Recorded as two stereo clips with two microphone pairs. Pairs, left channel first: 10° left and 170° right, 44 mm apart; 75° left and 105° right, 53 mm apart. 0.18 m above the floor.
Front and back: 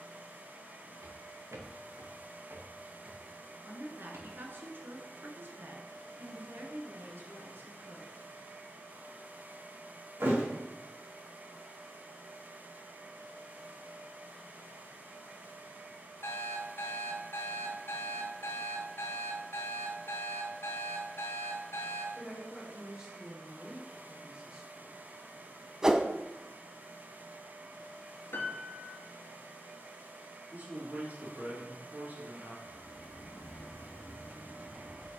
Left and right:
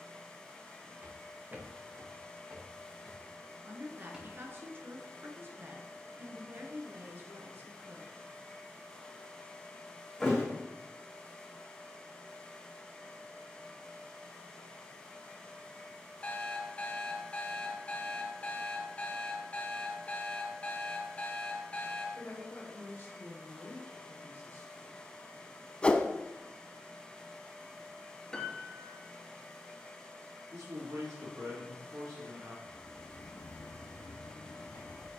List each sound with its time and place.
1.0 s footsteps: 165° right, 3 m; by 4.4 s 175° left, 4.5 m
3.6 s a woman speaking: 145° right, 1.9 m
10.2 s a thud: 160° left, 3.5 m
16.2 s an alarm clock: 10° left, 1.8 m
22.1 s a woman speaking: 115° left, 4 m
25.8 s a whoosh: 125° left, 0.6 m
28.3 s a piano: 5° right, 1.3 m
30.5 s a man speaking: 125° right, 4 m
32.6 s footsteps: 5° left, 1.5 m; by 35.1 s 100° left, 2 m